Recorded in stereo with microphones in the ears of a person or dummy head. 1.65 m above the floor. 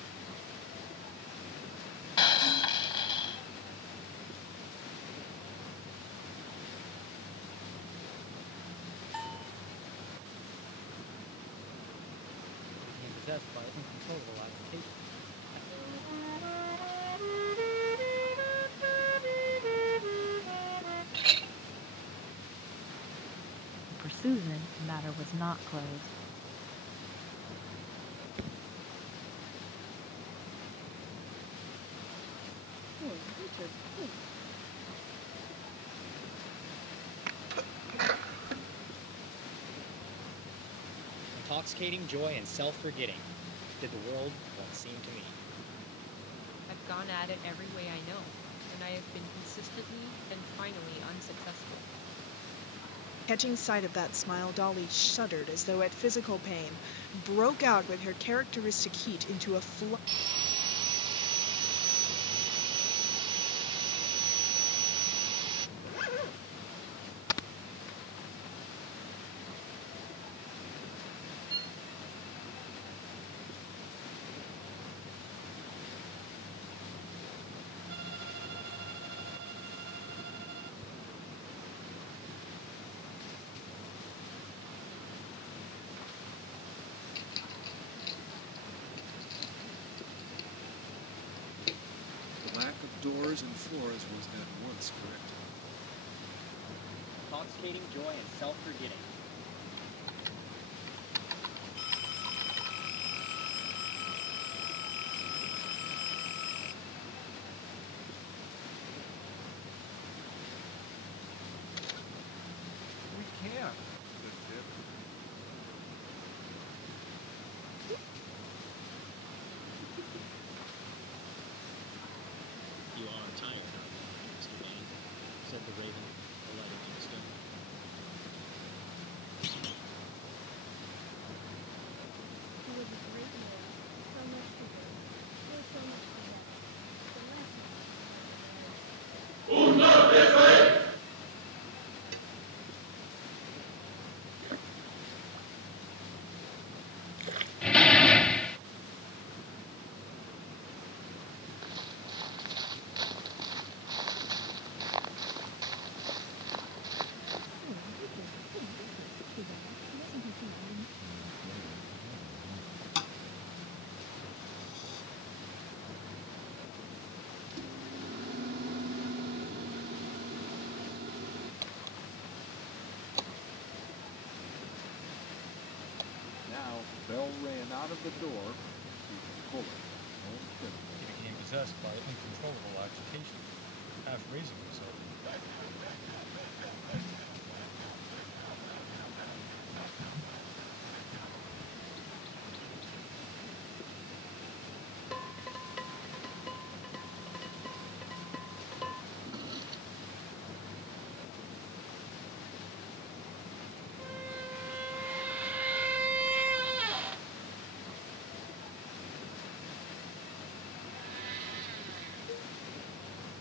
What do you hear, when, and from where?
2.2 s breaking glass: 25° left (ahead or behind)
9.1 s a bell: 10° right (ahead or behind)
12.8 s a man speaking: 40° right (ahead or behind)
15.7 s a flute: 45° right (ahead or behind)
21.1 s a clink: 35° right (ahead or behind)
23.9 s a woman speaking: 10° right (ahead or behind)
28.4 s a thud: 45° right (ahead or behind)
33.0 s a woman speaking: 20° right (ahead or behind)
37.3 s a sneeze: 55° right (ahead or behind)
41.4 s a man speaking: 45° right (ahead or behind)
46.7 s a woman speaking: 55° left (ahead or behind)
53.3 s a woman speaking: 60° left (ahead or behind)
60.1 s sawing: 30° right (ahead or behind)
65.8 s a zipper: 45° left (ahead or behind)
67.3 s snoring: 20° left (ahead or behind)
71.5 s a violin: 25° right (ahead or behind)
77.9 s a violin: 65° right (ahead or behind)
80.8 s ticking: 50° right (ahead or behind)
87.2 s a squeak: 20° left (ahead or behind)
92.4 s a man speaking: 80° right
97.2 s a man speaking: 30° left (ahead or behind)
99.8 s typing on a keyboard: 15° right (ahead or behind)
101.8 s a phone ringing: 65° left (ahead or behind)
111.8 s a camera shutter: 25° left (ahead or behind)
113.1 s a man speaking: 55° left (ahead or behind)
117.9 s a giggle: 55° right (ahead or behind)
123.0 s a man speaking: 35° right (ahead or behind)
129.4 s a clunk: 20° left (ahead or behind)
132.7 s a woman speaking: 60° right (ahead or behind)
139.5 s a shout: 65° right (ahead or behind)
142.1 s a cowbell: 90° right
144.4 s a splash: 35° right (ahead or behind)
147.6 s a door slam: centre (ahead or behind)
151.6 s footsteps: 30° right (ahead or behind); by 157.5 s 25° right (ahead or behind)
157.6 s a woman speaking: 50° right (ahead or behind)
160.9 s a man speaking: 30° right (ahead or behind)
162.9 s a thud: 80° left
167.5 s a microwave: 60° right (ahead or behind)
171.6 s a camera shutter: 20° right (ahead or behind)
176.4 s a man speaking: 20° left (ahead or behind)
181.0 s a man speaking: 55° right (ahead or behind)
185.2 s scissors: 40° right (ahead or behind)
191.5 s a bird: 30° left (ahead or behind)
195.1 s dishes clattering: centre (ahead or behind)
199.1 s a drawer: 30° right (ahead or behind)
204.0 s a squeak: 15° right (ahead or behind)
210.8 s a blender: 40° right (ahead or behind)
212.3 s a cowbell: 75° left (ahead or behind)